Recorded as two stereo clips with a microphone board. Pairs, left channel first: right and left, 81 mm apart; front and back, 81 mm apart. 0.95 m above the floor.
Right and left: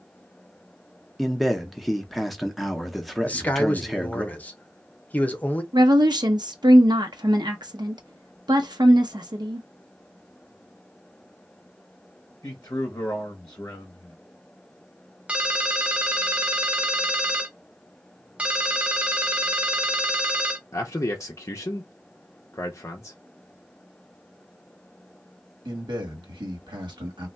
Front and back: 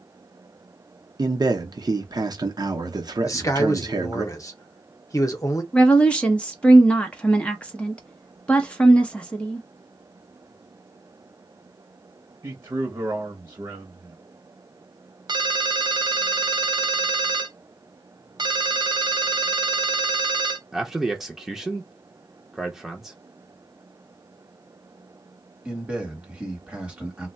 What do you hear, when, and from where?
1.2 s a man speaking: straight behind, 0.7 m
3.2 s a man speaking: 25° right, 0.7 m
5.7 s a woman speaking: 75° left, 0.7 m
12.4 s a man speaking: 135° right, 0.7 m
15.3 s a ringtone: 165° left, 0.6 m
20.7 s a man speaking: 95° right, 0.5 m
25.6 s a man speaking: 105° left, 1.3 m